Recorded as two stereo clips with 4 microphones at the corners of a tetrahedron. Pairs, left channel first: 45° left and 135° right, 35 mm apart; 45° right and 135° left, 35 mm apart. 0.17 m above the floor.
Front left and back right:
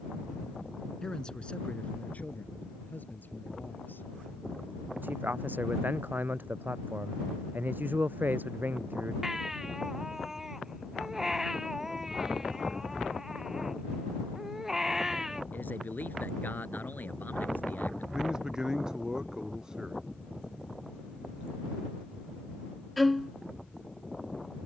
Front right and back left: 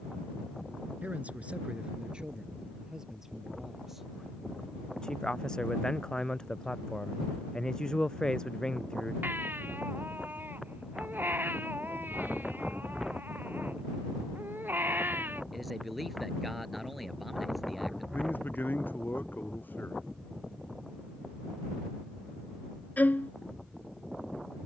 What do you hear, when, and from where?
1.0 s a man speaking: 115° left; by 4.1 s 55° left
5.0 s a man speaking: 110° right
9.2 s a baby crying: 145° left
15.5 s a man speaking: 50° left
18.1 s a man speaking: 65° right
23.0 s a violin: 45° right